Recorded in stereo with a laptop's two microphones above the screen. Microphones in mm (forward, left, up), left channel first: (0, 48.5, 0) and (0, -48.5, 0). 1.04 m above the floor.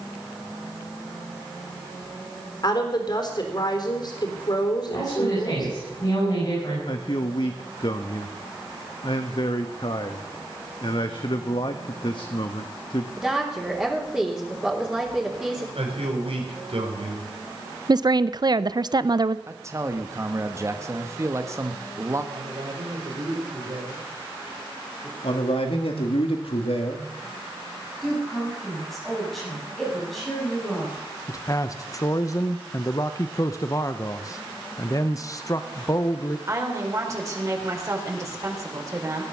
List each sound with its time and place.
2.6 s a woman speaking: 45° left (ahead or behind), 4 m
4.9 s a woman speaking: 40° left (ahead or behind), 7.5 m
6.9 s a man speaking: 55° left (ahead or behind), 1.1 m
13.2 s a woman speaking: 10° right (ahead or behind), 3.5 m
15.8 s a man speaking: 80° right, 5 m
17.9 s a woman speaking: 45° right (ahead or behind), 0.5 m
19.5 s a man speaking: 30° right (ahead or behind), 1.0 m
22.3 s a man speaking: 60° right (ahead or behind), 4 m
25.2 s a man speaking: 75° left (ahead or behind), 1.9 m
28.0 s a woman speaking: centre (ahead or behind), 7 m
31.3 s a man speaking: 35° left (ahead or behind), 0.9 m
36.5 s a woman speaking: 35° right (ahead or behind), 4.5 m